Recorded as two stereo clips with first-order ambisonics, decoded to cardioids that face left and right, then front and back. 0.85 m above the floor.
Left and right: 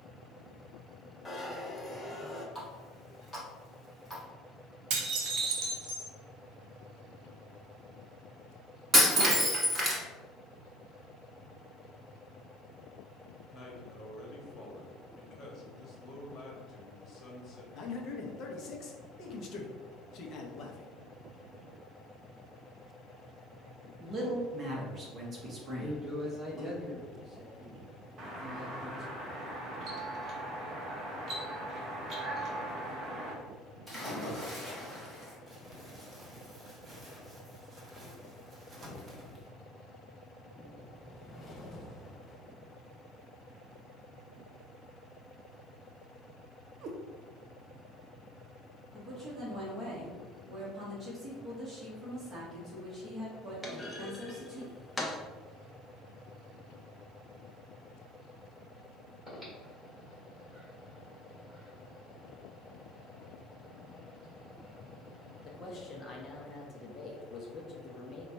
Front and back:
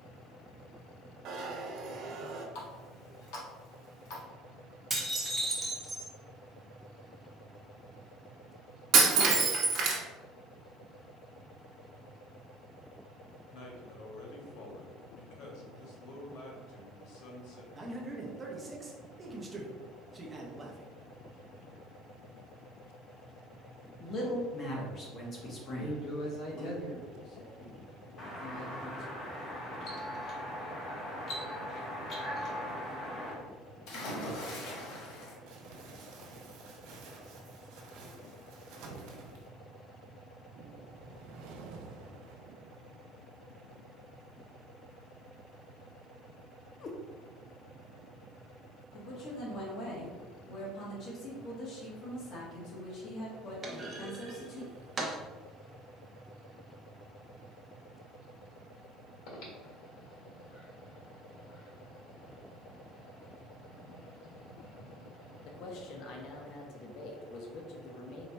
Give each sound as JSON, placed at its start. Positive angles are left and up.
{"t": 1.2, "sound": "a zipper", "azimuth_deg": 170, "distance_m": 0.7}
{"t": 2.5, "sound": "a running tap", "azimuth_deg": 5, "distance_m": 1.8}
{"t": 4.9, "sound": "dishes clattering", "azimuth_deg": -100, "distance_m": 0.6}
{"t": 8.9, "sound": "breaking glass", "azimuth_deg": -160, "distance_m": 0.9}
{"t": 13.5, "sound": "a man speaking", "azimuth_deg": 25, "distance_m": 1.1}
{"t": 17.8, "sound": "a man speaking", "azimuth_deg": 105, "distance_m": 0.7}
{"t": 24.0, "sound": "a man speaking", "azimuth_deg": -45, "distance_m": 0.8}
{"t": 25.7, "sound": "a man speaking", "azimuth_deg": -15, "distance_m": 1.1}
{"t": 28.2, "sound": "a doorbell", "azimuth_deg": -45, "distance_m": 0.9}
{"t": 33.9, "sound": "a splash", "azimuth_deg": -5, "distance_m": 1.1}
{"t": 35.5, "sound": "crumpling", "azimuth_deg": -155, "distance_m": 1.1}
{"t": 40.5, "sound": "a whoosh", "azimuth_deg": 165, "distance_m": 0.6}
{"t": 46.8, "sound": "a cat meowing", "azimuth_deg": -55, "distance_m": 0.5}
{"t": 48.9, "sound": "a woman speaking", "azimuth_deg": -30, "distance_m": 1.2}
{"t": 53.6, "sound": "a clunk", "azimuth_deg": 165, "distance_m": 0.6}
{"t": 59.3, "sound": "breathing", "azimuth_deg": -10, "distance_m": 1.9}
{"t": 65.5, "sound": "a man speaking", "azimuth_deg": 25, "distance_m": 0.6}